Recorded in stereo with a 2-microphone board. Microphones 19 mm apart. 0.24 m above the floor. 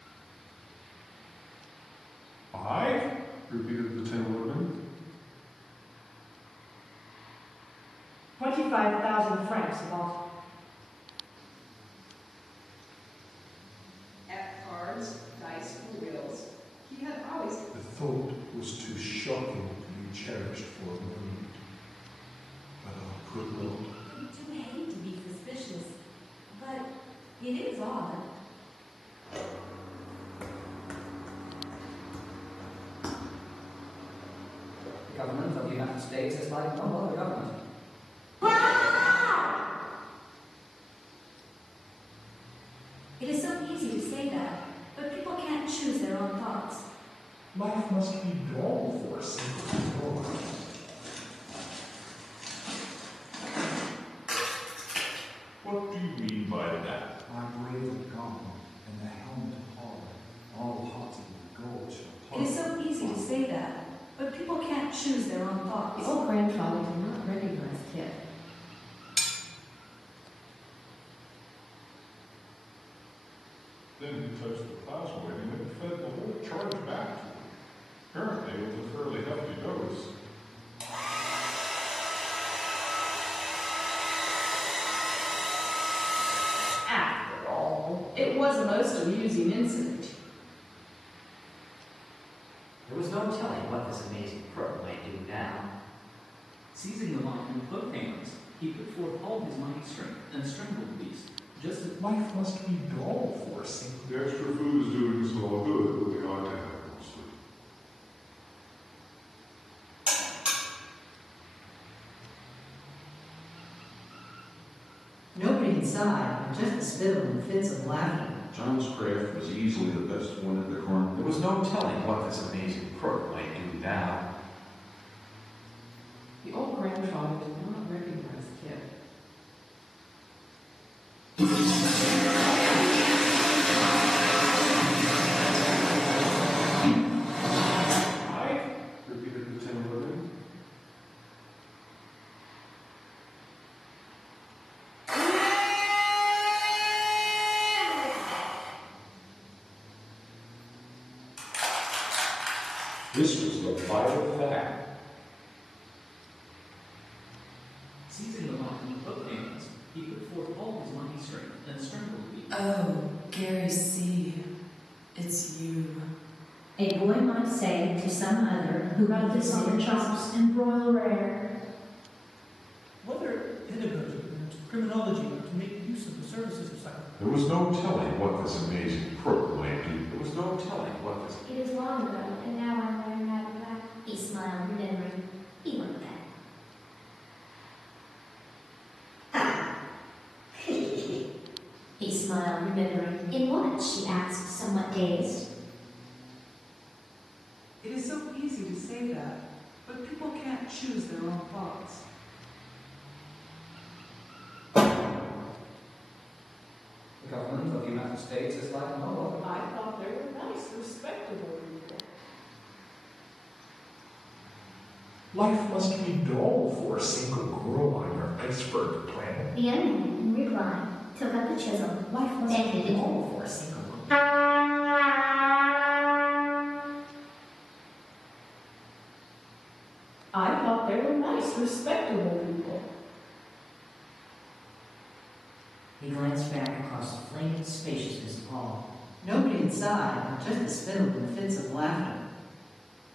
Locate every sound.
2.5 s a man speaking: 15° right (ahead or behind), 1.0 m
8.4 s a woman speaking: centre (ahead or behind), 1.4 m
14.3 s a woman speaking: 20° right (ahead or behind), 1.8 m
17.7 s a man speaking: 20° right (ahead or behind), 1.0 m
24.1 s a woman speaking: 40° right (ahead or behind), 1.7 m
29.3 s footsteps: 10° left (ahead or behind), 1.2 m; by 35.0 s 55° right (ahead or behind), 2 m
35.1 s a man speaking: 5° right (ahead or behind), 1.4 m
38.4 s a scream: 50° right (ahead or behind), 1.6 m
43.2 s a woman speaking: 25° right (ahead or behind), 1.3 m
47.5 s a man speaking: 60° right (ahead or behind), 1.9 m
49.4 s a drawer: centre (ahead or behind), 1.0 m
54.3 s a crack: 45° right (ahead or behind), 1.7 m
55.6 s a man speaking: 45° right (ahead or behind), 1.5 m
57.3 s a man speaking: 20° right (ahead or behind), 1.0 m
62.3 s a woman speaking: 20° left (ahead or behind), 1.5 m
66.0 s a woman speaking: 25° left (ahead or behind), 1.0 m
69.2 s cutlery clinking: 5° right (ahead or behind), 0.5 m
74.0 s a man speaking: centre (ahead or behind), 1.1 m
80.8 s a hair dryer: 35° right (ahead or behind), 0.7 m
86.9 s a woman speaking: 20° left (ahead or behind), 1.2 m
92.9 s a man speaking: 15° left (ahead or behind), 1.5 m
96.8 s a man speaking: 50° right (ahead or behind), 1.8 m
102.0 s a man speaking: 10° left (ahead or behind), 1.1 m
104.1 s a man speaking: 30° right (ahead or behind), 1.6 m
110.1 s a buzzer: 65° right (ahead or behind), 2 m
115.3 s a woman speaking: 10° right (ahead or behind), 1.8 m
118.5 s a man speaking: 60° right (ahead or behind), 1.7 m
121.2 s a man speaking: 15° right (ahead or behind), 1.1 m
126.4 s a woman speaking: 35° right (ahead or behind), 1.2 m
131.4 s a toilet flushing: 40° left (ahead or behind), 1.0 m
138.1 s a man speaking: 5° left (ahead or behind), 1.3 m
145.1 s a blender: 10° left (ahead or behind), 1.3 m
151.4 s crushing: 10° right (ahead or behind), 1.1 m
153.1 s a man speaking: 15° left (ahead or behind), 1.7 m
158.1 s a man speaking: 30° right (ahead or behind), 1.8 m
162.5 s a woman speaking: centre (ahead or behind), 1.0 m
166.8 s a woman speaking: 30° right (ahead or behind), 1.2 m
169.1 s a woman speaking: 15° right (ahead or behind), 1.1 m
173.0 s a man speaking: 20° right (ahead or behind), 0.9 m
177.2 s a man speaking: 5° left (ahead or behind), 1.0 m
180.1 s a man speaking: 10° right (ahead or behind), 1.7 m
181.4 s a woman speaking: 25° right (ahead or behind), 1.4 m
184.1 s a woman speaking: 5° right (ahead or behind), 1.5 m
189.3 s laughter: 30° left (ahead or behind), 1.4 m
192.0 s a woman speaking: 25° right (ahead or behind), 1.4 m
193.3 s a woman speaking: 20° left (ahead or behind), 1.7 m
197.8 s a woman speaking: 30° left (ahead or behind), 1.0 m
204.8 s a door slam: 50° right (ahead or behind), 1.8 m
207.2 s a man speaking: 5° right (ahead or behind), 2.0 m
209.4 s a woman speaking: 25° right (ahead or behind), 1.0 m
215.3 s a man speaking: 15° right (ahead or behind), 1.6 m
219.5 s a woman speaking: centre (ahead or behind), 1.5 m
222.1 s a man speaking: 15° left (ahead or behind), 1.1 m
224.1 s a trumpet: 15° left (ahead or behind), 1.0 m
230.3 s a woman speaking: centre (ahead or behind), 1.1 m
236.0 s a man speaking: 30° right (ahead or behind), 1.2 m
239.2 s a woman speaking: 15° left (ahead or behind), 1.2 m